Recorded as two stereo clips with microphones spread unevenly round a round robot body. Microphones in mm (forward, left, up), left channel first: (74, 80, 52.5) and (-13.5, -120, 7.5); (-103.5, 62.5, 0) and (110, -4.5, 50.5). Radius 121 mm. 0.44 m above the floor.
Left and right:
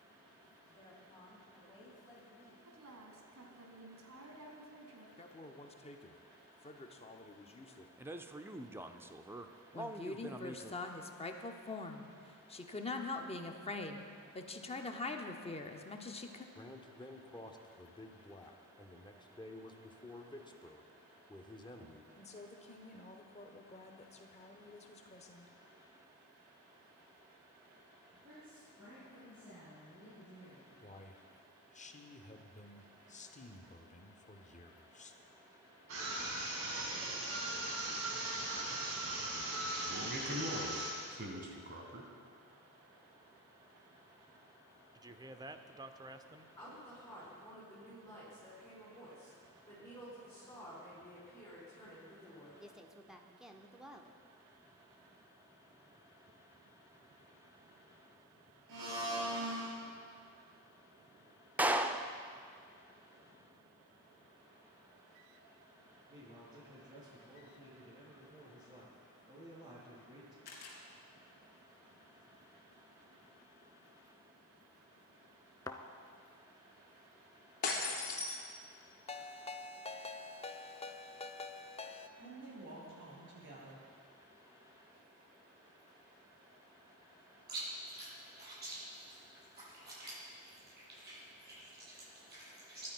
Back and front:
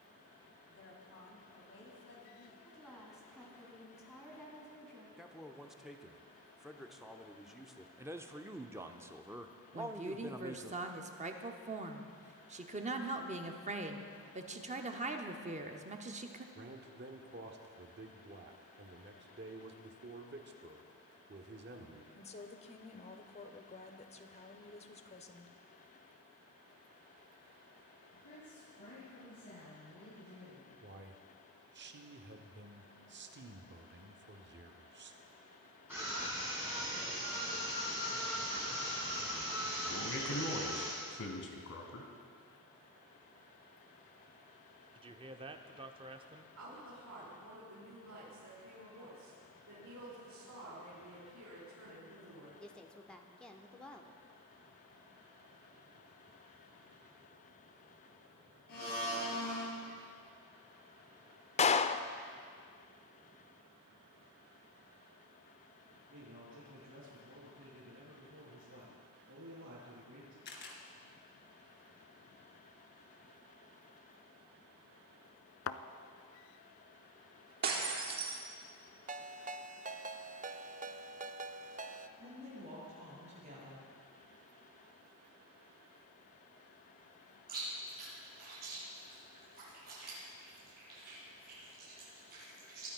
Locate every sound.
0.7 s a woman speaking: 140° left, 3.5 m; by 2.5 s 150° left, 4 m
2.6 s a woman speaking: 110° right, 3 m
5.2 s a man speaking: 110° left, 1.1 m
8.0 s a man speaking: 110° right, 0.8 m
9.7 s a woman speaking: 20° left, 1.3 m
16.6 s a man speaking: 5° right, 1.6 m
22.2 s a woman speaking: 130° left, 1.4 m
28.1 s a woman speaking: straight behind, 8 m
30.8 s a man speaking: 10° left, 1.5 m
35.9 s a scream: 100° right, 3 m
39.9 s a man speaking: 165° right, 3 m
45.0 s a man speaking: 85° right, 0.9 m
46.6 s a woman speaking: 10° right, 5.5 m
52.6 s a woman speaking: 160° right, 1.1 m
58.7 s a blender: 145° right, 6 m
61.6 s a clap: straight behind, 0.7 m
66.1 s a man speaking: 45° right, 7 m
70.5 s a camera shutter: 120° left, 3 m
75.7 s a thud: 135° left, 0.7 m
77.6 s breaking glass: 20° left, 3 m
79.1 s a ringtone: 15° left, 0.8 m
82.2 s a woman speaking: 80° right, 8.5 m
87.5 s chewing: 70° right, 8 m